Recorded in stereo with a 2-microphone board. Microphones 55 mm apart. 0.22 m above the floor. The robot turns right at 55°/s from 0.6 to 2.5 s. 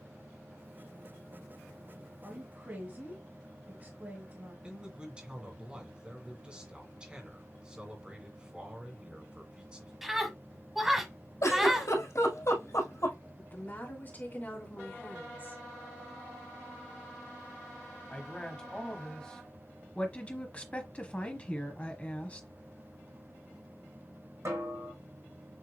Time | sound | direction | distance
2.2 | a woman speaking | 25° right (ahead or behind) | 1.7 m
4.6 | a man speaking | 20° right (ahead or behind) | 2 m
10.0 | a scream | 5° right (ahead or behind) | 1.3 m
11.4 | a giggle | 70° left (ahead or behind) | 2.5 m
13.4 | a woman speaking | 35° left (ahead or behind) | 2.5 m
18.1 | a man speaking | 15° left (ahead or behind) | 1.4 m
19.9 | a woman speaking | 25° left (ahead or behind) | 1.1 m
24.4 | a snare drum | 70° right (ahead or behind) | 4 m